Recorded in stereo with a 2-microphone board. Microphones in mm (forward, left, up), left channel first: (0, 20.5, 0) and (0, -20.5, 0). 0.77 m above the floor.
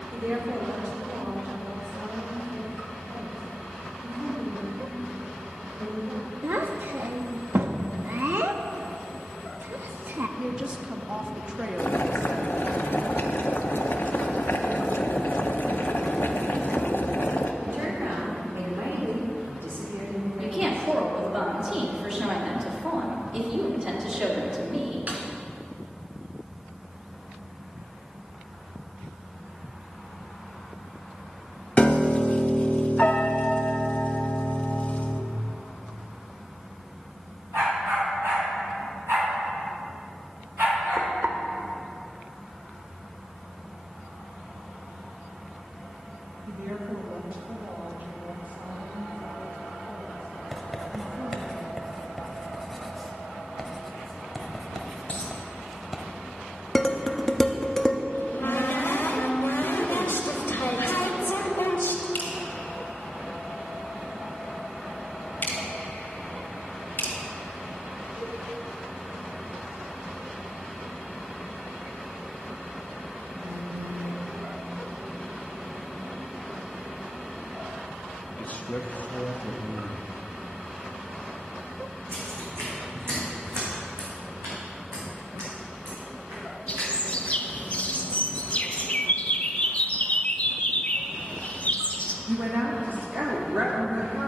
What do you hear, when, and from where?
0.1 s a woman speaking: 40° right (ahead or behind), 1.5 m; by 6.2 s 85° right, 8.5 m
6.4 s a child speaking: 50° right (ahead or behind), 0.7 m
10.4 s a woman speaking: 25° right (ahead or behind), 0.8 m
11.8 s boiling: 55° left (ahead or behind), 0.6 m
17.6 s a woman speaking: 70° right (ahead or behind), 2.5 m
20.4 s a woman speaking: 25° right (ahead or behind), 1.9 m
25.1 s a snare drum: 35° right (ahead or behind), 1.5 m
31.8 s a piano: 35° left (ahead or behind), 0.6 m
37.5 s a dog barking: 70° right (ahead or behind), 3 m
41.0 s frying: 70° right (ahead or behind), 0.9 m
46.5 s a woman speaking: 40° right (ahead or behind), 1.3 m
50.5 s writing: centre (ahead or behind), 1.1 m
55.1 s a dropped coin: 30° left (ahead or behind), 1.7 m
56.8 s dishes clattering: 15° left (ahead or behind), 0.7 m
58.1 s a cupboard door: 65° left (ahead or behind), 0.9 m
62.1 s dripping: 50° left (ahead or behind), 1.5 m
68.2 s a cowbell: 55° right (ahead or behind), 2.5 m
73.4 s a phone buzzing: 75° right (ahead or behind), 1.0 m
78.4 s a man speaking: 40° left (ahead or behind), 0.7 m
82.1 s footsteps: 65° right (ahead or behind), 3 m; by 87.3 s 80° right, 6 m
86.7 s a bird: 35° left (ahead or behind), 0.6 m
92.3 s a woman speaking: 45° right (ahead or behind), 1.3 m